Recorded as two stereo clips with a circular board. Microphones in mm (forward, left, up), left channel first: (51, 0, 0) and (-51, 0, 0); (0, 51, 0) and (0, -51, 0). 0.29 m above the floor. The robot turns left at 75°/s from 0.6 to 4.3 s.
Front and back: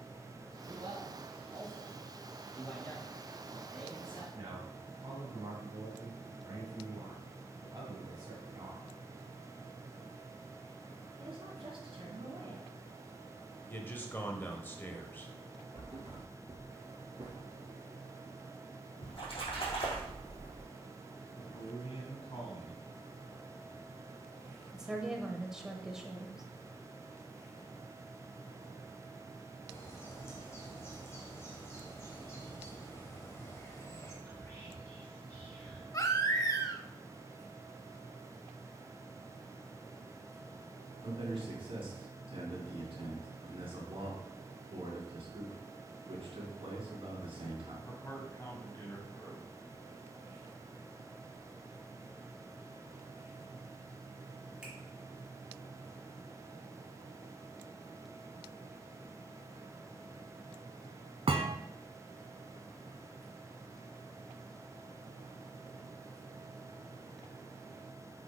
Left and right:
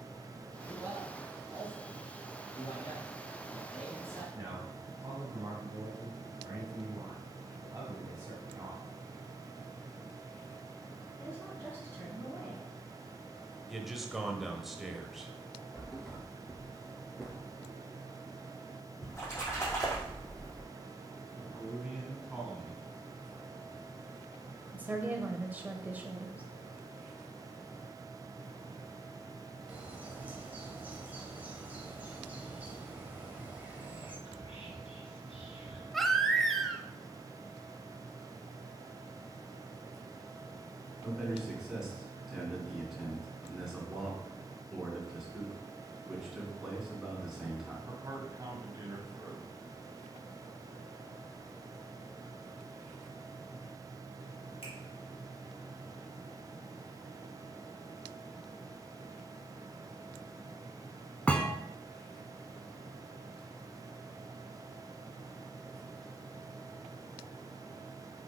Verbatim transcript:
No, all of them are affordable or anything you want. Other than certainly are. It's not just a turn away. You had just gone downstairs. Sergey Ivanovich shrugged his shoulders. A better success attended the attempt in Nesabla, Lord of Dispute, which took place about the same time. Her pound of dinner for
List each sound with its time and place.
0.7 s a man speaking: 130° right, 2 m; by 4.2 s 40° right, 2 m
4.3 s a man speaking: 140° right, 2 m
11.2 s a woman speaking: 165° left, 2.5 m
13.7 s a man speaking: 5° right, 1.0 m
15.7 s a thud: straight behind, 1.8 m
19.0 s a splash: 25° left, 4 m
21.4 s a man speaking: 5° right, 3 m
24.7 s a woman speaking: 110° right, 1.0 m
29.7 s a bird: 35° right, 1.4 m
34.2 s whispering: 70° left, 3.5 m
35.9 s a baby crying: straight ahead, 0.8 m
41.0 s a man speaking: 175° right, 3.5 m
47.9 s a man speaking: 50° right, 2 m
54.6 s a finger snap: 100° left, 3 m
61.3 s a thud: 165° left, 0.9 m